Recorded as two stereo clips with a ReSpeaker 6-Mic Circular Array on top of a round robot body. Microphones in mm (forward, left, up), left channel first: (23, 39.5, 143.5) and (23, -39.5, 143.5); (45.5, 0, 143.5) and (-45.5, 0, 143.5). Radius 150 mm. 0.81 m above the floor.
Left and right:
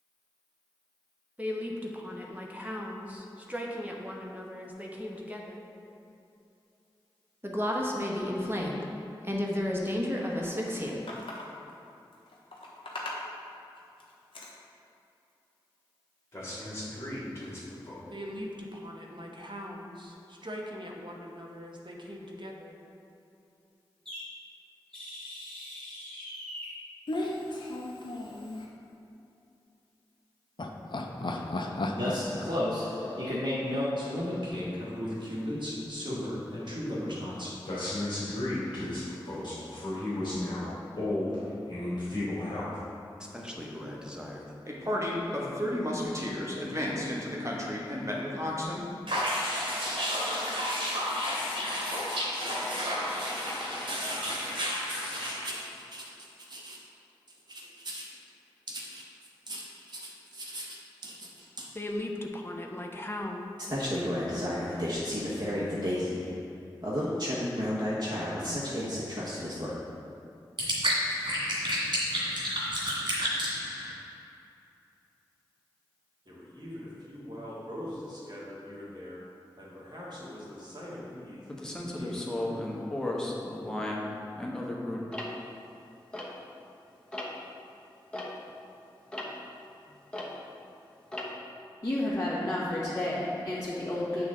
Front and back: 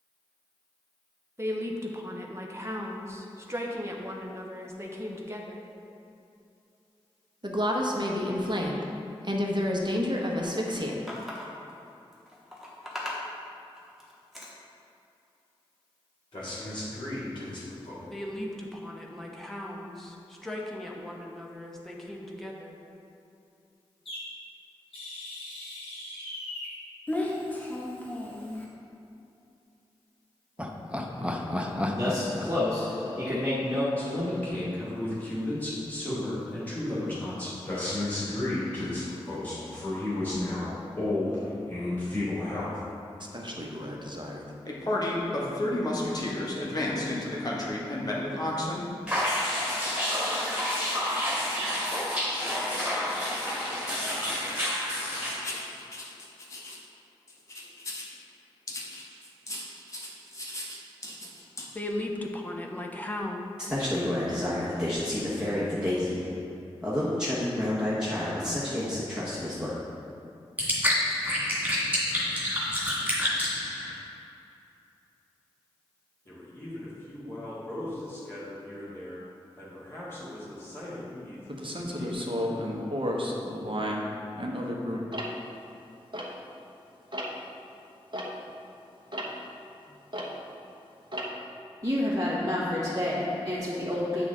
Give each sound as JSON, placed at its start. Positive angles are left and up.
{"t": 1.4, "sound": "a woman speaking", "azimuth_deg": -145, "distance_m": 0.9}
{"t": 7.4, "sound": "a woman speaking", "azimuth_deg": -150, "distance_m": 1.0}
{"t": 11.1, "sound": "a running tap", "azimuth_deg": 90, "distance_m": 1.1}
{"t": 16.3, "sound": "a man speaking", "azimuth_deg": 35, "distance_m": 3.0}
{"t": 18.1, "sound": "a woman speaking", "azimuth_deg": -90, "distance_m": 1.0}
{"t": 24.1, "sound": "a bird", "azimuth_deg": 10, "distance_m": 2.5}
{"t": 27.1, "sound": "a child speaking", "azimuth_deg": 70, "distance_m": 0.7}
{"t": 30.6, "sound": "laughter", "azimuth_deg": 100, "distance_m": 0.8}
{"t": 31.9, "sound": "a man speaking", "azimuth_deg": -105, "distance_m": 1.7}
{"t": 34.0, "sound": "a man speaking", "azimuth_deg": -75, "distance_m": 2.5}
{"t": 37.6, "sound": "a man speaking", "azimuth_deg": 55, "distance_m": 3.0}
{"t": 43.2, "sound": "a man speaking", "azimuth_deg": -165, "distance_m": 1.2}
{"t": 44.7, "sound": "a man speaking", "azimuth_deg": -40, "distance_m": 1.6}
{"t": 49.1, "sound": "dripping", "azimuth_deg": -100, "distance_m": 2.0}
{"t": 55.4, "sound": "writing", "azimuth_deg": -60, "distance_m": 1.0}
{"t": 61.8, "sound": "a woman speaking", "azimuth_deg": 55, "distance_m": 0.9}
{"t": 63.6, "sound": "a man speaking", "azimuth_deg": -100, "distance_m": 1.3}
{"t": 70.6, "sound": "chewing", "azimuth_deg": -105, "distance_m": 2.0}
{"t": 76.2, "sound": "a man speaking", "azimuth_deg": -65, "distance_m": 2.5}
{"t": 81.5, "sound": "a man speaking", "azimuth_deg": 170, "distance_m": 1.2}
{"t": 85.1, "sound": "ticking", "azimuth_deg": 165, "distance_m": 1.1}
{"t": 91.8, "sound": "a woman speaking", "azimuth_deg": 135, "distance_m": 1.4}